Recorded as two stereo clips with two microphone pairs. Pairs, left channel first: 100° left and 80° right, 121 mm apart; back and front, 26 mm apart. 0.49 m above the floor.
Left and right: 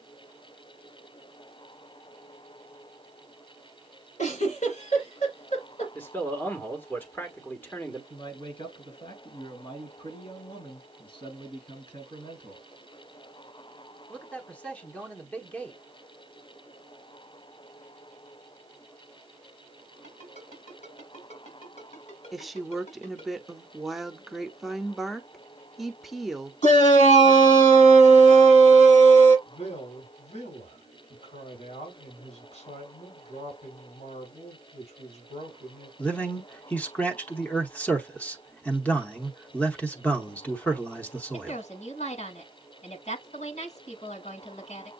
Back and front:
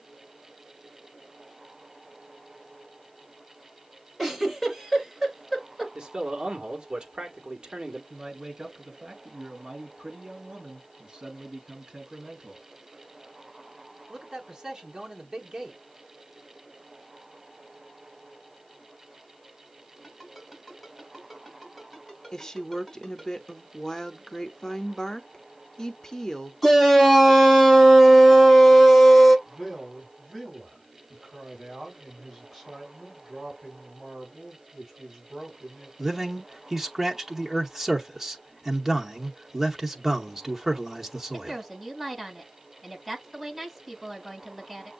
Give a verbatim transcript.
This fellow Umholtz was practically turning the... You might wake up to the fact that you're a mighty pretty young woman and suddenly become temperamental. Look at that procession going in the big gate. If she worked in a bit of wild grapevine bark, he'd peel. Vil, Villa, he cried out in his excitement, dropping the marble, which was broken. Living, he scratched the earth's surface, and dying, left his bones to fertilize the soil. There's a new light on it, and if that's the way nice people are going to look at it,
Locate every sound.
4.2 s a giggle: 85° left, 2.5 m
6.0 s a man speaking: 25° left, 1.4 m
8.1 s a man speaking: 55° left, 2.5 m
14.1 s a man speaking: 25° left, 1.1 m
20.0 s a ringtone: 85° left, 2.5 m
22.3 s a woman speaking: 165° right, 0.7 m
26.6 s a shout: 95° left, 5 m
29.5 s a man speaking: 75° left, 4 m
36.0 s a man speaking: 35° left, 0.9 m
41.3 s a woman speaking: 75° left, 5.5 m